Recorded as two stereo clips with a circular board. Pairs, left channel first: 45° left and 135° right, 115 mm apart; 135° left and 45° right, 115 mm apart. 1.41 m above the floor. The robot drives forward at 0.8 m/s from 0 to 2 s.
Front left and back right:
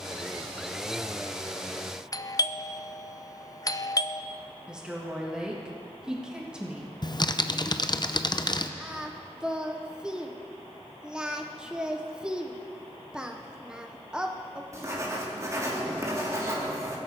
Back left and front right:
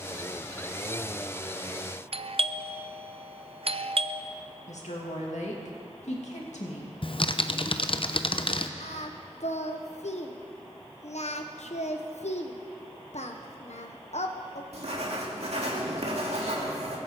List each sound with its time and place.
2.1 s a doorbell: 10° right, 0.6 m
4.7 s a woman speaking: 140° left, 2.5 m
7.0 s typing on a keyboard: 95° left, 0.6 m
8.8 s singing: 140° left, 0.9 m
14.7 s writing: 70° right, 2.5 m